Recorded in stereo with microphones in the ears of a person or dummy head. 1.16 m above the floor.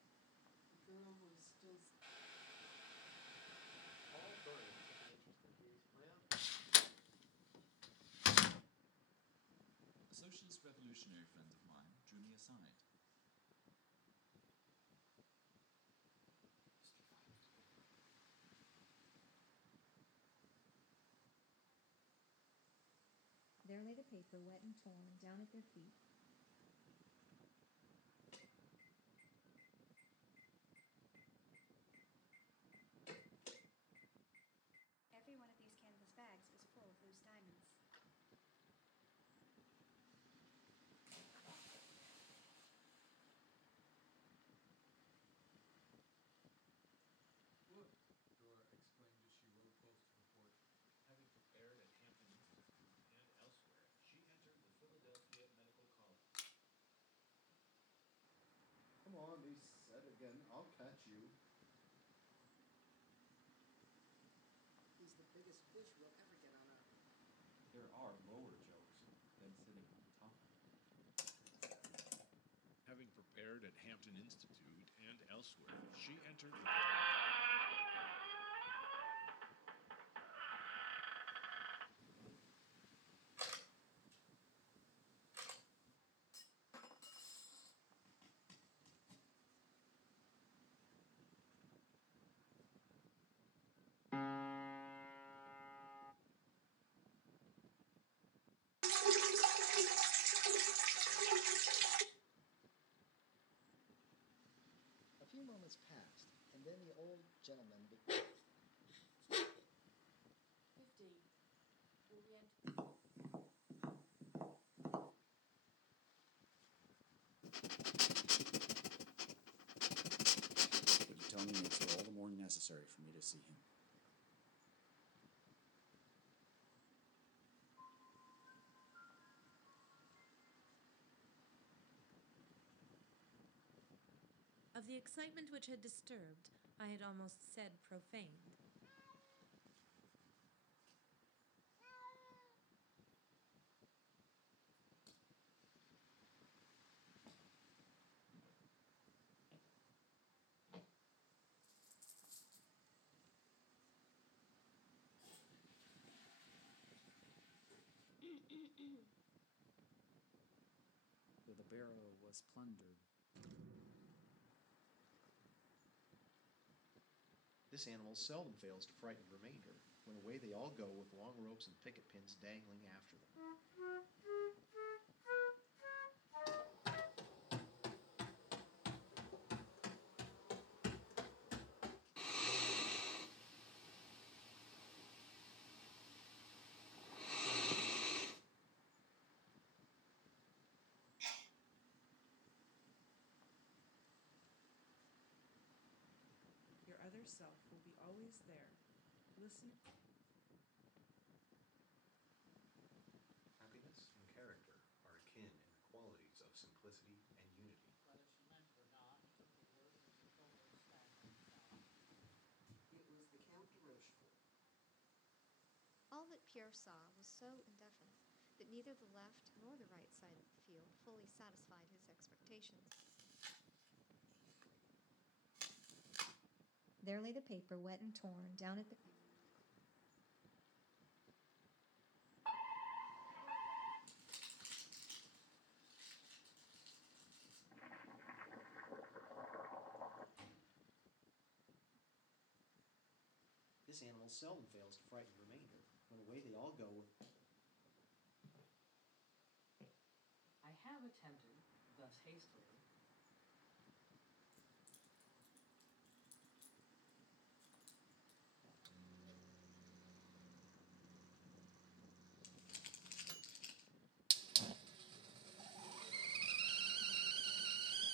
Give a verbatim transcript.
Colonel was still... Paul Burns, an interesting case plan. A socialist revolutionary friend of mine drew me aside. There lay the paper, wet and torn, down at their feet. Every one of these canvas bags was full of loose diamonds. Look, Dora explained as she rode close to the port. Having prepared at Hampton Institute and elsewhere, she entered the Philadelphia Medical College. Come on, he said again, I'll catch you. He's the biggest fish we'll ever get on our... There are lower jokes than sitting on top. Having prepared at Hampton Institute and elsewhere, she entered the... A few moments passed, and then the old gentleman began. Fifty. Will we enter? But you tell me it makes it all the more necessary for me to see him. Of the excitement which had disturbed, I had almost said profaned. The barrow was plundered. This animal seldom fails to frighten the remainder, when away they all go with long ropes and picket pins dangling after them. Your other self will be always there. Listen. Happiness and character are akin in the qualities of simplicity and unity. Whether she meant it or not, took the word and told her to stand himself. It was the Count de Rochefort. All that Pierre saw was so indefinite that neither the left nor the right side of the field fully satisfied his expectations. There lay the paper, wet and torn, down at the... This animal seldom fails to frighten the remainder, when away they all go with... I have attempted, thus hastily,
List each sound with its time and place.
0.7 s a woman speaking: 30° left (ahead or behind), 3.5 m; by 1.9 s 15° left (ahead or behind), 2.0 m
2.0 s boiling: 5° right (ahead or behind), 6.5 m
4.1 s a man speaking: 25° left (ahead or behind), 3.5 m
6.3 s a door slam: 75° left (ahead or behind), 0.6 m
10.1 s a man speaking: 80° right, 1.4 m
16.8 s whispering: 15° right (ahead or behind), 5.5 m
23.6 s a woman speaking: 45° left (ahead or behind), 0.9 m
28.3 s an alarm: 35° left (ahead or behind), 3.5 m
35.1 s a woman speaking: 5° left (ahead or behind), 2.5 m
37.9 s a clap: 20° left (ahead or behind), 7.5 m
41.1 s a splash: 10° right (ahead or behind), 8 m
47.7 s a man speaking: 10° right (ahead or behind), 7 m
51.0 s a man speaking: 15° left (ahead or behind), 5.5 m
55.1 s crushing: 70° left (ahead or behind), 2.5 m
59.0 s a man speaking: 5° left (ahead or behind), 2.5 m
65.0 s a man speaking: 75° right (ahead or behind), 1.2 m
67.7 s a man speaking: 30° right (ahead or behind), 2.5 m
71.2 s typing on a keyboard: 65° left (ahead or behind), 1.7 m
72.9 s a man speaking: 65° left (ahead or behind), 0.9 m
75.7 s a squeak: 85° right, 1.0 m
82.0 s a camera shutter: 10° right (ahead or behind), 3.5 m
86.3 s a clunk: 15° left (ahead or behind), 1.2 m
88.0 s a zipper: 10° left (ahead or behind), 7 m
94.1 s a piano: 5° left (ahead or behind), 0.5 m
98.8 s dripping: 60° right (ahead or behind), 0.7 m
105.2 s a man speaking: 35° left (ahead or behind), 1.4 m
108.1 s a dog barking: 40° left (ahead or behind), 1.2 m
110.8 s a woman speaking: 25° right (ahead or behind), 2 m
112.6 s tapping: 10° right (ahead or behind), 0.6 m
117.4 s breathing: 80° left, 0.7 m
121.1 s a man speaking: 30° right (ahead or behind), 0.7 m
127.8 s a piano: 15° right (ahead or behind), 6.5 m
134.7 s a woman speaking: 55° right (ahead or behind), 0.6 m
138.8 s a cat meowing: 10° left (ahead or behind), 1.9 m
144.7 s a crack: 15° left (ahead or behind), 8 m
147.3 s footsteps: 5° right (ahead or behind), 4 m; by 150.9 s 5° left (ahead or behind), 8.5 m
151.6 s a dropped coin: 20° left (ahead or behind), 2 m
155.2 s a toilet flushing: 40° left (ahead or behind), 3.5 m
158.2 s throat clearing: 30° left (ahead or behind), 0.8 m
161.5 s a man speaking: 70° left (ahead or behind), 0.9 m
163.3 s an explosion: 60° right (ahead or behind), 0.6 m
167.7 s a man speaking: 5° right (ahead or behind), 1.7 m
173.4 s a flute: 65° left (ahead or behind), 0.6 m
176.5 s running footsteps: 30° left (ahead or behind), 3.5 m; by 182.0 s 45° left (ahead or behind), 3 m
182.2 s snoring: 5° left (ahead or behind), 1.7 m
191.2 s a sneeze: 70° right (ahead or behind), 1.1 m
196.9 s a woman speaking: 40° left (ahead or behind), 1.4 m
199.8 s a door slam: centre (ahead or behind), 8 m
203.6 s a man speaking: 10° left (ahead or behind), 3.5 m
208.0 s a man speaking: 25° left (ahead or behind), 5 m
211.2 s a cupboard door: 20° left (ahead or behind), 6 m
212.9 s a woman speaking: 10° left (ahead or behind), 10 m
216.1 s a woman speaking: 5° left (ahead or behind), 0.7 m
222.9 s chewing: 55° right (ahead or behind), 1.6 m
227.0 s a woman speaking: 15° right (ahead or behind), 0.9 m
229.1 s a snare drum: 15° right (ahead or behind), 6 m
232.4 s a fire alarm: 5° right (ahead or behind), 7 m
234.1 s crumpling: 5° right (ahead or behind), 4.5 m
237.7 s boiling: 10° left (ahead or behind), 1.8 m
240.3 s a door slam: 5° right (ahead or behind), 7 m
243.9 s a man speaking: 35° left (ahead or behind), 2.5 m
247.2 s footsteps: 40° left (ahead or behind), 3 m; by 249.9 s 15° left (ahead or behind), 4 m
250.6 s a man speaking: 10° left (ahead or behind), 9.5 m
254.5 s keys jangling: 30° left (ahead or behind), 3 m
258.6 s a microwave: 25° right (ahead or behind), 0.6 m
262.4 s crumpling: 45° left (ahead or behind), 1.7 m
264.3 s a hiss: 30° right (ahead or behind), 0.6 m